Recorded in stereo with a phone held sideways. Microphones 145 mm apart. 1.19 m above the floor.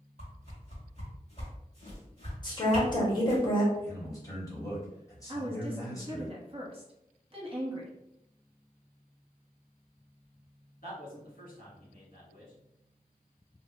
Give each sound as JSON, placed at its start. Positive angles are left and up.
{"t": 0.2, "sound": "a whoosh", "side_deg": 45, "distance_m": 1.3}
{"t": 2.4, "sound": "a woman speaking", "side_deg": 30, "distance_m": 1.3}
{"t": 3.7, "sound": "a man speaking", "side_deg": 25, "distance_m": 1.2}
{"t": 5.3, "sound": "a woman speaking", "side_deg": -40, "distance_m": 0.9}
{"t": 10.8, "sound": "a man speaking", "side_deg": 75, "distance_m": 1.6}